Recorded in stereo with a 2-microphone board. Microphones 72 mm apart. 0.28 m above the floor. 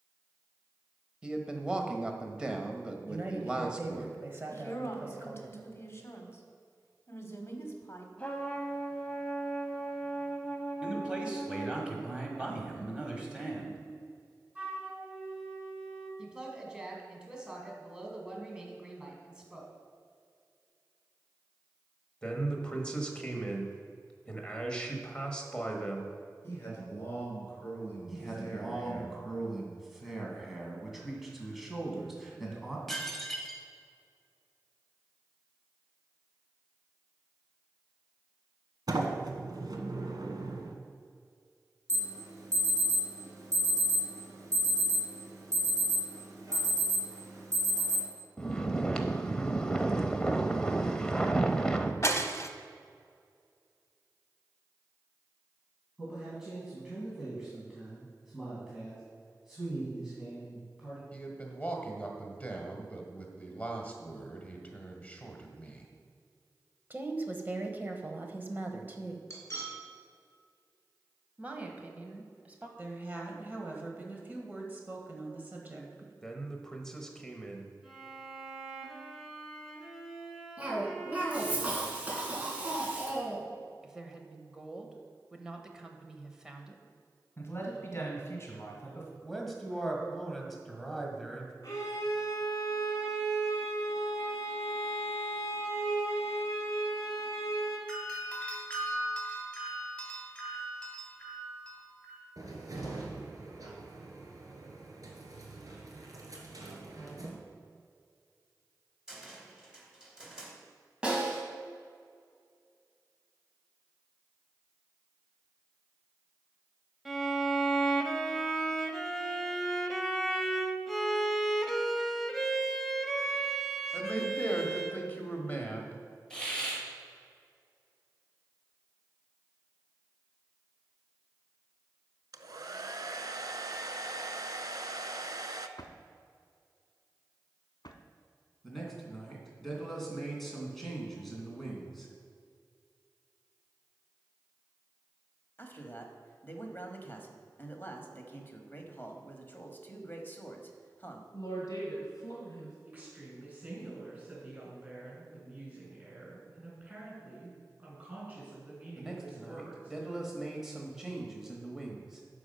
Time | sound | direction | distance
1.2 | a man speaking | 15° right (ahead or behind) | 0.9 m
3.1 | a man speaking | 35° right (ahead or behind) | 1.4 m
4.5 | a woman speaking | 40° left (ahead or behind) | 1.5 m
8.2 | a trumpet | 20° left (ahead or behind) | 0.9 m
10.8 | a man speaking | 15° right (ahead or behind) | 1.8 m
14.6 | a flute | 25° right (ahead or behind) | 3 m
16.2 | a woman speaking | 15° right (ahead or behind) | 1.8 m
22.2 | a man speaking | 15° left (ahead or behind) | 1.2 m
26.4 | a man speaking | 30° left (ahead or behind) | 3.5 m
28.1 | a man speaking | centre (ahead or behind) | 2 m
32.9 | dishes clattering | 5° left (ahead or behind) | 1.1 m
38.9 | a sliding door | 70° right (ahead or behind) | 1.1 m
41.9 | an alarm | 50° right (ahead or behind) | 3.5 m
48.4 | snoring | 10° left (ahead or behind) | 0.6 m
52.0 | breaking glass | 40° left (ahead or behind) | 0.8 m
56.0 | a man speaking | 5° right (ahead or behind) | 2.5 m
61.1 | a man speaking | 15° left (ahead or behind) | 1.3 m
66.9 | a woman speaking | 25° right (ahead or behind) | 1.0 m
69.3 | cutlery clinking | 40° left (ahead or behind) | 2.5 m
71.4 | a woman speaking | 20° right (ahead or behind) | 1.3 m
72.8 | a woman speaking | 25° right (ahead or behind) | 1.6 m
76.2 | a man speaking | 10° left (ahead or behind) | 0.9 m
77.8 | a violin | centre (ahead or behind) | 1.8 m
80.6 | a cough | 20° right (ahead or behind) | 3 m
83.8 | a woman speaking | 10° right (ahead or behind) | 1.0 m
87.4 | a man speaking | 30° left (ahead or behind) | 1.7 m
89.2 | a man speaking | centre (ahead or behind) | 1.7 m
91.6 | a violin | 45° left (ahead or behind) | 2.5 m
97.9 | a doorbell | 15° left (ahead or behind) | 1.7 m
102.4 | a cupboard door | 55° right (ahead or behind) | 2.0 m
109.1 | a cupboard door | 10° right (ahead or behind) | 2 m
111.0 | a snare drum | 15° right (ahead or behind) | 2 m
117.0 | a violin | centre (ahead or behind) | 0.6 m
123.9 | a man speaking | 25° left (ahead or behind) | 1.3 m
126.3 | a hiss | 10° left (ahead or behind) | 3 m
132.3 | a hair dryer | 65° right (ahead or behind) | 0.5 m
135.8 | a drawer | 75° left (ahead or behind) | 0.8 m
138.6 | a man speaking | 5° left (ahead or behind) | 2.5 m
145.6 | a man speaking | 30° left (ahead or behind) | 1.2 m
151.3 | a woman speaking | 50° left (ahead or behind) | 1.6 m
152.8 | a woman speaking | 25° right (ahead or behind) | 3 m
158.9 | a man speaking | 5° right (ahead or behind) | 1.2 m